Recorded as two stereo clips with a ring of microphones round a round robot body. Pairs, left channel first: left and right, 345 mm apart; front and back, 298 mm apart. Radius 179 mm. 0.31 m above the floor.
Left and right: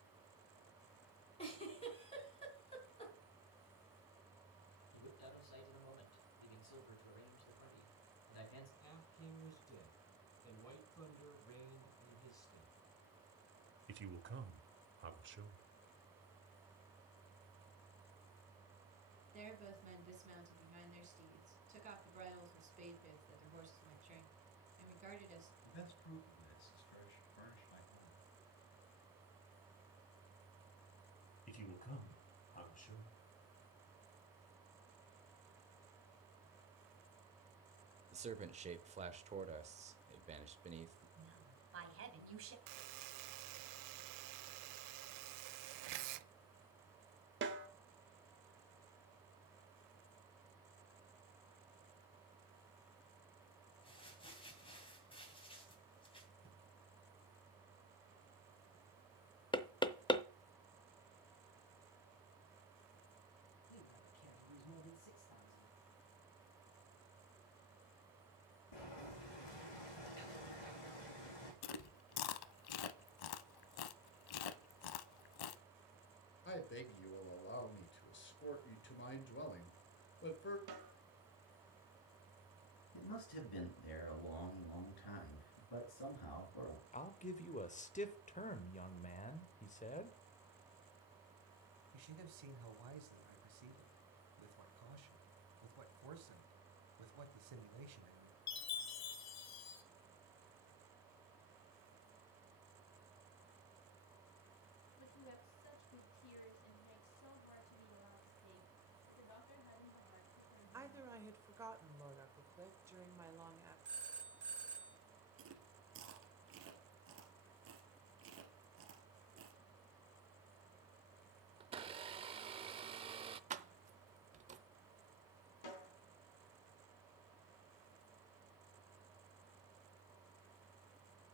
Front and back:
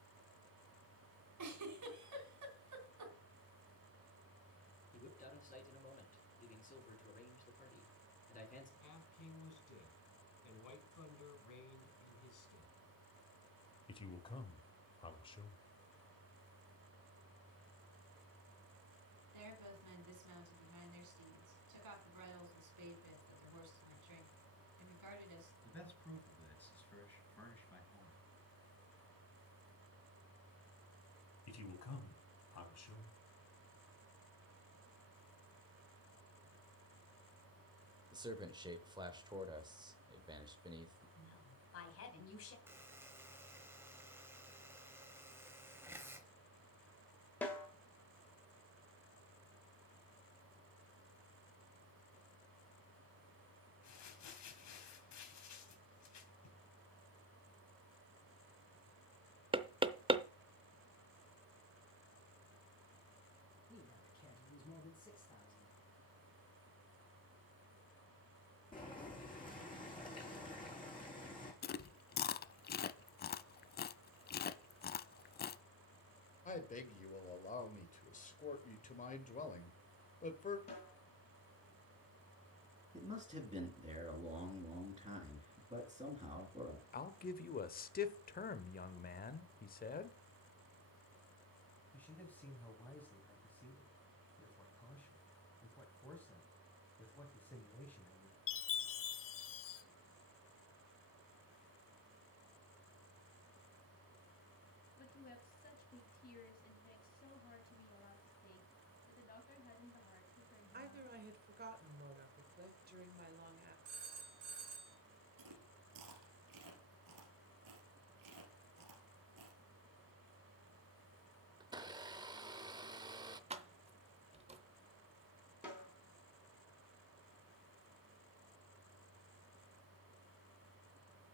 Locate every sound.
1.4 s a giggle: 165° left, 3.5 m
4.9 s a man speaking: 65° left, 4.5 m
8.8 s a man speaking: 10° left, 4 m
13.9 s a man speaking: 60° right, 1.1 m
19.3 s a woman speaking: 160° right, 3.5 m
25.6 s a man speaking: 85° left, 4.5 m
31.5 s a man speaking: 25° left, 3.5 m
38.1 s a man speaking: 125° right, 1.1 m
41.2 s a woman speaking: 40° right, 2.5 m
42.7 s a buzzer: 100° right, 0.8 m
47.4 s a snare drum: 80° right, 1.7 m
53.8 s crumpling: 15° left, 2.5 m
59.5 s knocking: 140° left, 0.6 m
63.7 s a man speaking: 75° left, 4 m
68.7 s boiling: 75° left, 4.5 m
71.6 s chewing: 60° left, 0.6 m
76.5 s a man speaking: 50° left, 1.7 m
80.7 s a snare drum: 70° right, 2.5 m
82.9 s a man speaking: 105° left, 3 m
86.9 s a man speaking: 35° left, 1.0 m
91.9 s a man speaking: 85° right, 1.8 m
98.5 s a chime: 45° left, 1.5 m
105.0 s a woman speaking: 60° left, 2.5 m
110.7 s a woman speaking: 165° right, 1.3 m
113.8 s a phone ringing: 150° right, 3 m
115.4 s chewing: 145° right, 1.9 m
121.6 s a blender: 130° right, 0.5 m
123.5 s keys jangling: 135° right, 0.7 m
125.6 s a snare drum: 95° left, 3.5 m